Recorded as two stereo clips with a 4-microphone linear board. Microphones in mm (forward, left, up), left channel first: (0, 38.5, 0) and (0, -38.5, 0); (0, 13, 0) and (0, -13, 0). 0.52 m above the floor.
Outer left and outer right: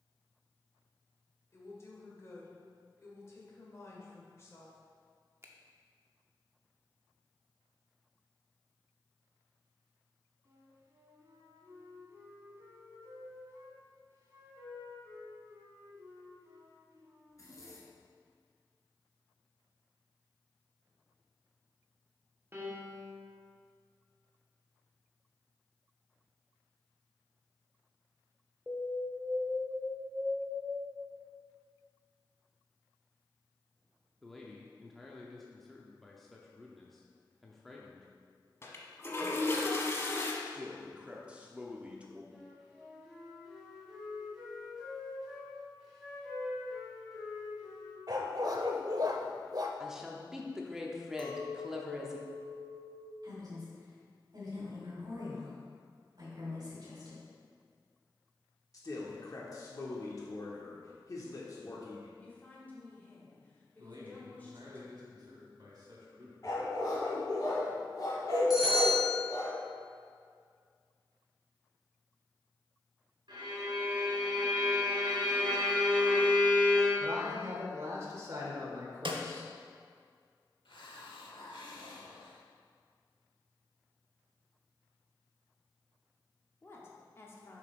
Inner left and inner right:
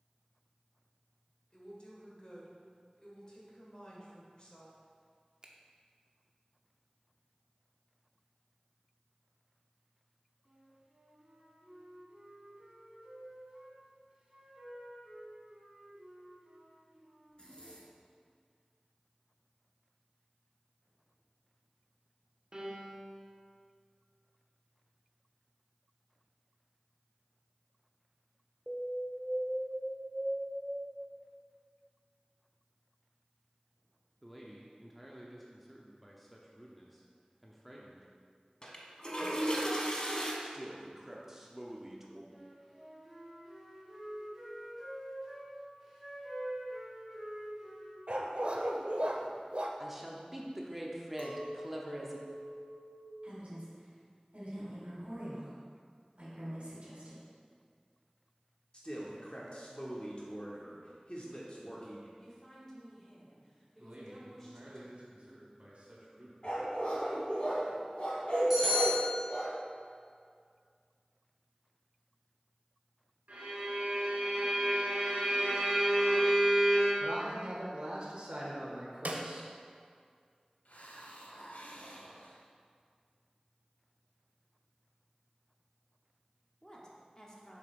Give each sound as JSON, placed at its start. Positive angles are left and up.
{"t": 1.5, "sound": "a woman speaking", "side_deg": 35, "distance_m": 1.6}
{"t": 5.4, "sound": "a finger snap", "side_deg": -30, "distance_m": 0.7}
{"t": 10.4, "sound": "a flute", "side_deg": -35, "distance_m": 1.2}
{"t": 17.3, "sound": "a zipper", "side_deg": 40, "distance_m": 1.3}
{"t": 22.5, "sound": "a piano", "side_deg": -25, "distance_m": 1.2}
{"t": 28.7, "sound": "an alarm", "side_deg": 10, "distance_m": 1.0}
{"t": 34.2, "sound": "a man speaking", "side_deg": 0, "distance_m": 0.6}
{"t": 38.6, "sound": "a toilet flushing", "side_deg": 30, "distance_m": 0.9}
{"t": 40.4, "sound": "a man speaking", "side_deg": -15, "distance_m": 0.8}
{"t": 42.3, "sound": "a flute", "side_deg": -5, "distance_m": 1.3}
{"t": 48.1, "sound": "a dog barking", "side_deg": -50, "distance_m": 0.5}
{"t": 49.8, "sound": "a woman speaking", "side_deg": -5, "distance_m": 0.7}
{"t": 51.2, "sound": "a clink", "side_deg": 60, "distance_m": 0.7}
{"t": 53.2, "sound": "a woman speaking", "side_deg": -55, "distance_m": 2.0}
{"t": 58.7, "sound": "a man speaking", "side_deg": 45, "distance_m": 1.0}
{"t": 62.2, "sound": "a woman speaking", "side_deg": 20, "distance_m": 1.7}
{"t": 63.8, "sound": "a man speaking", "side_deg": -55, "distance_m": 1.7}
{"t": 66.4, "sound": "a dog barking", "side_deg": 50, "distance_m": 1.6}
{"t": 68.5, "sound": "a bell", "side_deg": -5, "distance_m": 2.0}
{"t": 73.3, "sound": "a violin", "side_deg": -65, "distance_m": 2.0}
{"t": 77.0, "sound": "a man speaking", "side_deg": -35, "distance_m": 1.3}
{"t": 79.0, "sound": "a snare drum", "side_deg": -85, "distance_m": 0.6}
{"t": 80.7, "sound": "a hiss", "side_deg": 85, "distance_m": 0.9}
{"t": 86.6, "sound": "a woman speaking", "side_deg": 30, "distance_m": 0.9}